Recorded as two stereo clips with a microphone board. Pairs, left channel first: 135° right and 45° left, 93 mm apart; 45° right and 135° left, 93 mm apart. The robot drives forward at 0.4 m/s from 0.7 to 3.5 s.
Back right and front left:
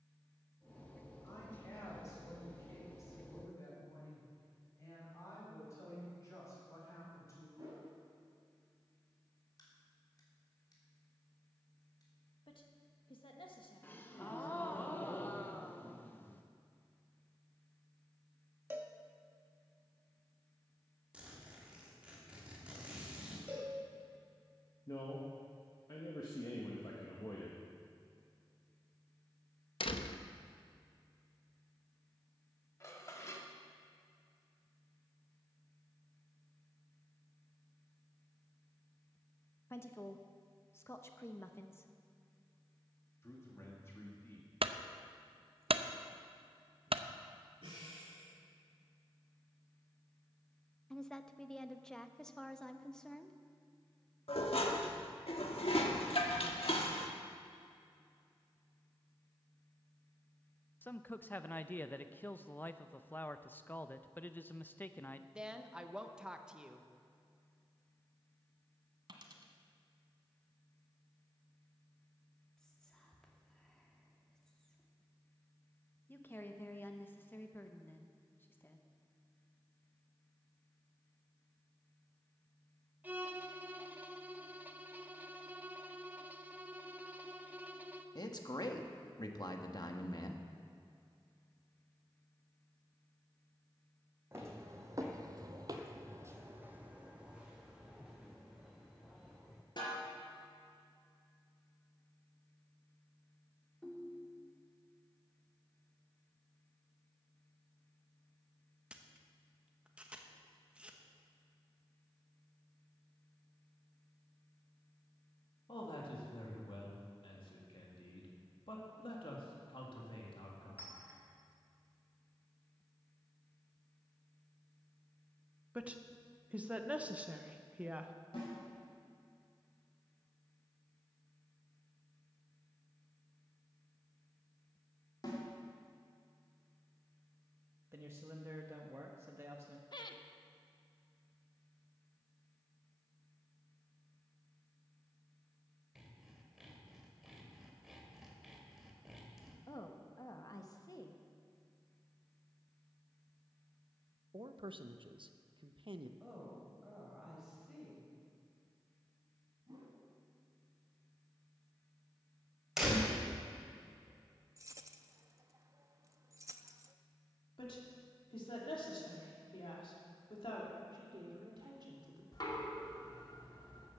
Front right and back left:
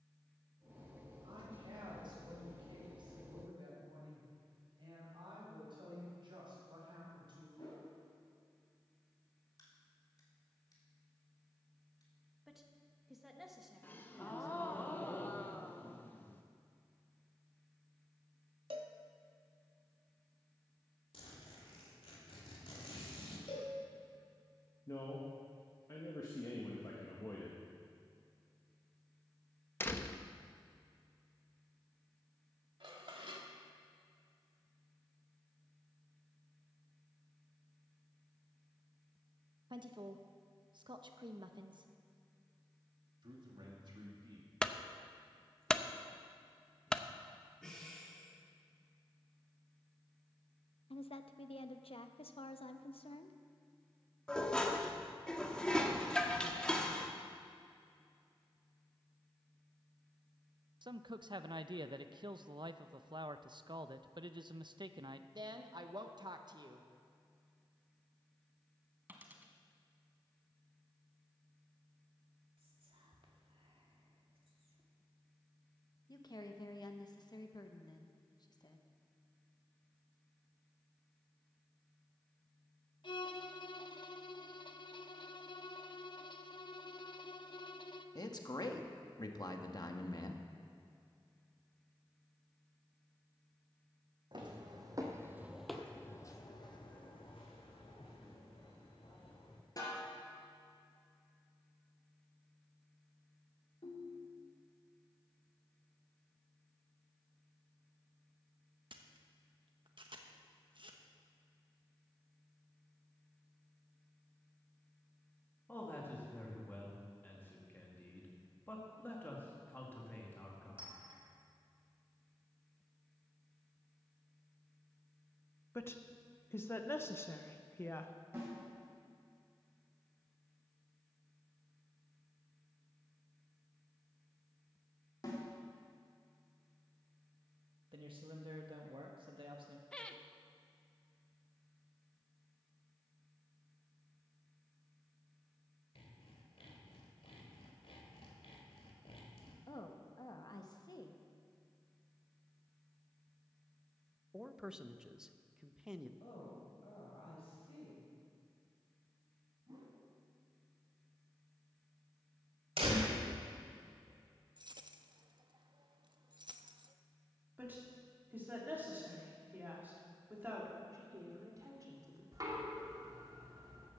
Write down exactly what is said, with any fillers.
I have some of the cakes over that morning, and I will tell you just what happened to But is that necessary? Oh. No, I never see anyone if I can avoid it. twenty-four. Scotch cream muffins. Truth rent three P. And is that to be the end of Jack as far as I'm concerned? Some cooks have an idea that it kills the life of the flour to scald it, but it is a mistaken idea. Then I won't talk to you. Sufferers. You carry a very unnecessary burden, then, she said. It's great, replied the Diamond Man. All that is very well, answered Candide, but let us cultivate our garden. But is that necessary? He asked. Then your cylinder don't work? Said the obstinate. Oh, uh, I see. Four personages, companions. Oh, uh, I see. But is that necessary? He asked, without. She gave her attention to the.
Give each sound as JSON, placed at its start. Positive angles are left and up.
{"t": 1.2, "sound": "a woman speaking", "azimuth_deg": 165, "distance_m": 5.0}
{"t": 7.6, "sound": "a whoosh", "azimuth_deg": -10, "distance_m": 4.5}
{"t": 9.6, "sound": "a crack", "azimuth_deg": -90, "distance_m": 3.0}
{"t": 12.5, "sound": "a woman speaking", "azimuth_deg": -140, "distance_m": 1.6}
{"t": 13.8, "sound": "a gasp", "azimuth_deg": -90, "distance_m": 0.8}
{"t": 18.7, "sound": "a cowbell", "azimuth_deg": 115, "distance_m": 1.0}
{"t": 21.1, "sound": "a zipper", "azimuth_deg": -30, "distance_m": 3.0}
{"t": 23.5, "sound": "a cowbell", "azimuth_deg": -25, "distance_m": 3.0}
{"t": 24.9, "sound": "a man speaking", "azimuth_deg": -90, "distance_m": 1.5}
{"t": 29.8, "sound": "a door slam", "azimuth_deg": -110, "distance_m": 0.7}
{"t": 32.8, "sound": "dishes clattering", "azimuth_deg": 165, "distance_m": 1.3}
{"t": 39.7, "sound": "a woman speaking", "azimuth_deg": 165, "distance_m": 0.8}
{"t": 43.2, "sound": "a man speaking", "azimuth_deg": 165, "distance_m": 2.5}
{"t": 44.6, "sound": "a clunk", "azimuth_deg": 35, "distance_m": 0.5}
{"t": 47.6, "sound": "breathing", "azimuth_deg": 35, "distance_m": 3.0}
{"t": 50.9, "sound": "a woman speaking", "azimuth_deg": -50, "distance_m": 0.8}
{"t": 54.3, "sound": "dishes clattering", "azimuth_deg": -125, "distance_m": 1.3}
{"t": 60.8, "sound": "a man speaking", "azimuth_deg": 160, "distance_m": 0.5}
{"t": 65.3, "sound": "a woman speaking", "azimuth_deg": 125, "distance_m": 0.8}
{"t": 69.1, "sound": "a dropped coin", "azimuth_deg": 65, "distance_m": 1.4}
{"t": 72.6, "sound": "whispering", "azimuth_deg": 145, "distance_m": 2.5}
{"t": 76.1, "sound": "a woman speaking", "azimuth_deg": -70, "distance_m": 1.1}
{"t": 83.0, "sound": "a violin", "azimuth_deg": -25, "distance_m": 0.6}
{"t": 88.2, "sound": "a man speaking", "azimuth_deg": -90, "distance_m": 1.2}
{"t": 94.3, "sound": "footsteps", "azimuth_deg": 105, "distance_m": 2.5}
{"t": 99.8, "sound": "a snare drum", "azimuth_deg": -95, "distance_m": 5.0}
{"t": 103.8, "sound": "a ringtone", "azimuth_deg": -50, "distance_m": 2.0}
{"t": 108.9, "sound": "a camera shutter", "azimuth_deg": 120, "distance_m": 1.1}
{"t": 115.7, "sound": "a man speaking", "azimuth_deg": -115, "distance_m": 2.0}
{"t": 120.8, "sound": "a clink", "azimuth_deg": 115, "distance_m": 4.0}
{"t": 125.8, "sound": "a woman speaking", "azimuth_deg": -15, "distance_m": 0.8}
{"t": 128.3, "sound": "a snare drum", "azimuth_deg": -160, "distance_m": 6.0}
{"t": 135.2, "sound": "a snare drum", "azimuth_deg": -90, "distance_m": 2.5}
{"t": 137.9, "sound": "a man speaking", "azimuth_deg": 110, "distance_m": 1.0}
{"t": 139.9, "sound": "laughter", "azimuth_deg": -120, "distance_m": 0.9}
{"t": 145.9, "sound": "sawing", "azimuth_deg": -40, "distance_m": 2.0}
{"t": 149.7, "sound": "a woman speaking", "azimuth_deg": -85, "distance_m": 1.1}
{"t": 154.3, "sound": "a man speaking", "azimuth_deg": 55, "distance_m": 0.7}
{"t": 156.2, "sound": "a woman speaking", "azimuth_deg": -40, "distance_m": 4.5}
{"t": 159.7, "sound": "a whoosh", "azimuth_deg": 90, "distance_m": 2.5}
{"t": 162.8, "sound": "a door slam", "azimuth_deg": 130, "distance_m": 4.0}
{"t": 164.6, "sound": "keys jangling", "azimuth_deg": 100, "distance_m": 0.6}
{"t": 167.6, "sound": "a woman speaking", "azimuth_deg": -155, "distance_m": 3.0}
{"t": 170.9, "sound": "a woman speaking", "azimuth_deg": 85, "distance_m": 3.0}
{"t": 172.3, "sound": "knocking", "azimuth_deg": -175, "distance_m": 2.0}